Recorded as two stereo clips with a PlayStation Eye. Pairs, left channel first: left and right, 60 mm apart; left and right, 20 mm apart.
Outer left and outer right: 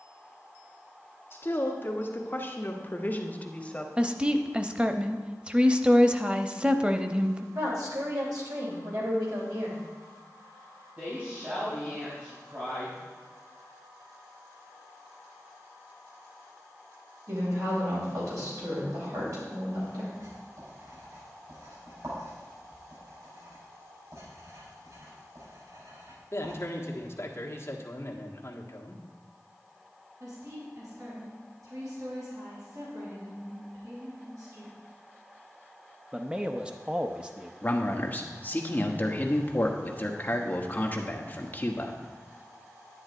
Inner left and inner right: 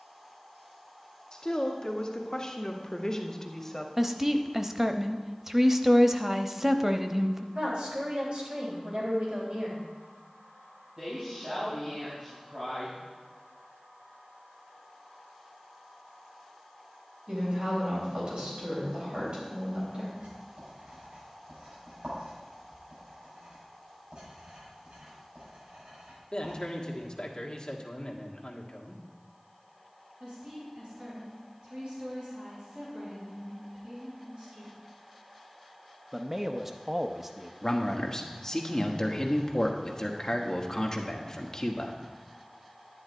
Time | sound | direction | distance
1.3 | a woman speaking | 40° left (ahead or behind) | 1.8 m
4.0 | a woman speaking | 20° right (ahead or behind) | 0.8 m
7.5 | a woman speaking | 70° right (ahead or behind) | 4 m
11.0 | a woman speaking | 35° right (ahead or behind) | 4 m
17.3 | a woman speaking | 65° right (ahead or behind) | 5 m
20.2 | writing | 75° right (ahead or behind) | 5.5 m
26.3 | a man speaking | 45° left (ahead or behind) | 1.5 m
30.2 | a woman speaking | 65° right (ahead or behind) | 4 m
36.1 | a man speaking | 15° right (ahead or behind) | 0.6 m
37.6 | a man speaking | 30° left (ahead or behind) | 1.3 m